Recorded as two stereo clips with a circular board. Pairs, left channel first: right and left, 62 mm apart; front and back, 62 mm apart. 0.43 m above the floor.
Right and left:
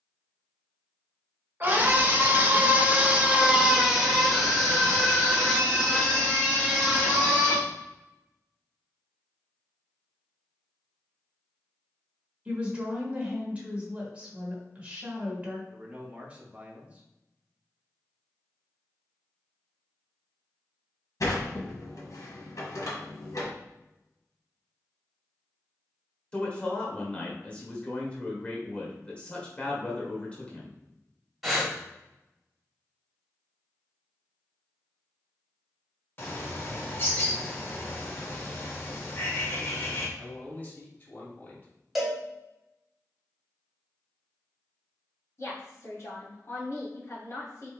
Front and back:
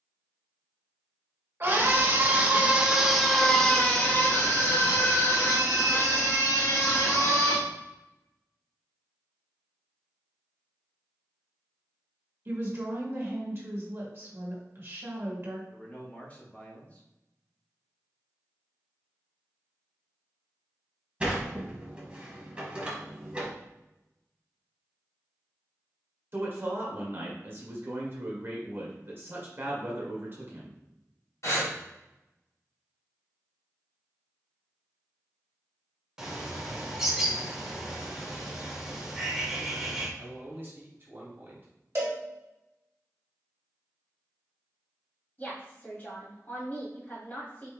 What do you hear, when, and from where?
1.6 s a scream: 140° left, 1.3 m; by 7.6 s 20° right, 2.5 m
12.4 s a woman speaking: 155° left, 1.6 m
15.7 s a man speaking: 40° left, 1.2 m
21.2 s a sliding door: 110° right, 1.2 m
26.3 s a man speaking: 150° right, 1.5 m
31.4 s breathing: straight ahead, 2 m
36.2 s a bird: 105° right, 1.3 m
40.2 s a man speaking: 135° right, 2 m
42.0 s a cowbell: straight behind, 1.5 m
45.4 s a woman speaking: 55° right, 2 m